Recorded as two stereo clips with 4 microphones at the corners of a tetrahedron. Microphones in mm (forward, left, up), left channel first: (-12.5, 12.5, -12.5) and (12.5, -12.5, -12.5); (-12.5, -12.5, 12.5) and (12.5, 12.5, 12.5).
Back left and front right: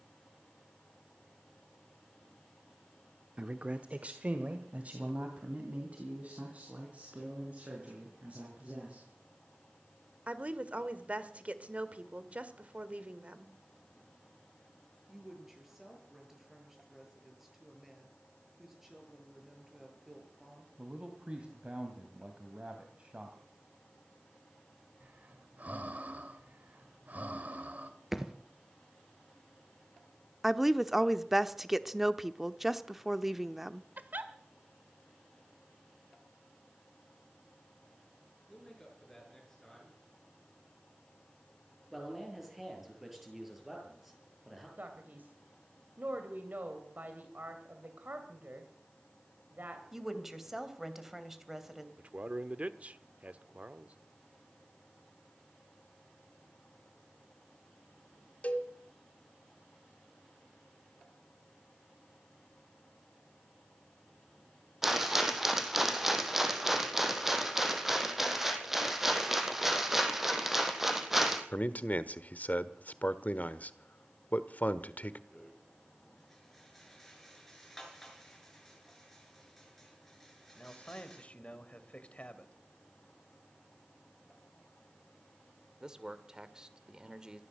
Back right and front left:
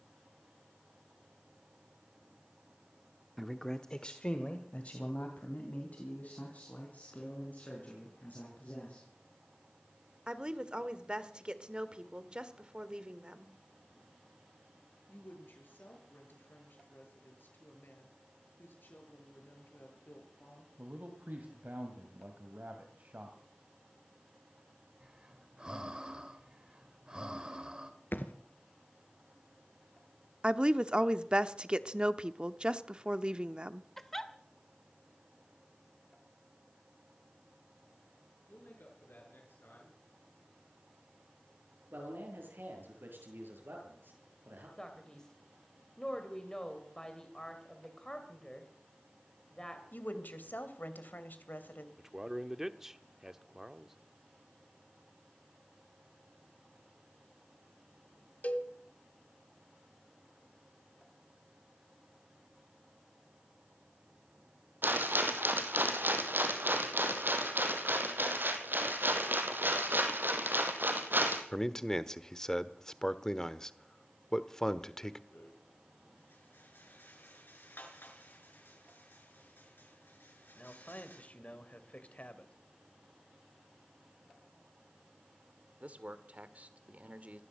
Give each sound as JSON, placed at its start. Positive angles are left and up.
{"t": 3.4, "sound": "a man speaking", "azimuth_deg": -45, "distance_m": 0.9}
{"t": 10.3, "sound": "a woman speaking", "azimuth_deg": -10, "distance_m": 1.9}
{"t": 15.1, "sound": "a woman speaking", "azimuth_deg": -125, "distance_m": 8.0}
{"t": 20.8, "sound": "a man speaking", "azimuth_deg": 15, "distance_m": 3.0}
{"t": 25.0, "sound": "breathing", "azimuth_deg": -15, "distance_m": 2.5}
{"t": 28.1, "sound": "a thud", "azimuth_deg": -125, "distance_m": 1.9}
{"t": 30.4, "sound": "a woman speaking", "azimuth_deg": 30, "distance_m": 0.9}
{"t": 34.0, "sound": "a giggle", "azimuth_deg": -55, "distance_m": 1.6}
{"t": 38.5, "sound": "a man speaking", "azimuth_deg": -145, "distance_m": 8.0}
{"t": 41.9, "sound": "a man speaking", "azimuth_deg": 40, "distance_m": 8.0}
{"t": 44.8, "sound": "a man speaking", "azimuth_deg": -70, "distance_m": 3.0}
{"t": 49.9, "sound": "a woman speaking", "azimuth_deg": -125, "distance_m": 3.0}
{"t": 52.0, "sound": "a man speaking", "azimuth_deg": -25, "distance_m": 0.9}
{"t": 58.4, "sound": "a cowbell", "azimuth_deg": -175, "distance_m": 1.9}
{"t": 64.8, "sound": "a rattle", "azimuth_deg": 35, "distance_m": 3.0}
{"t": 71.5, "sound": "a man speaking", "azimuth_deg": 155, "distance_m": 1.2}
{"t": 75.3, "sound": "a rattle", "azimuth_deg": -140, "distance_m": 7.0}
{"t": 80.5, "sound": "a man speaking", "azimuth_deg": -175, "distance_m": 2.5}
{"t": 85.8, "sound": "a man speaking", "azimuth_deg": 20, "distance_m": 1.7}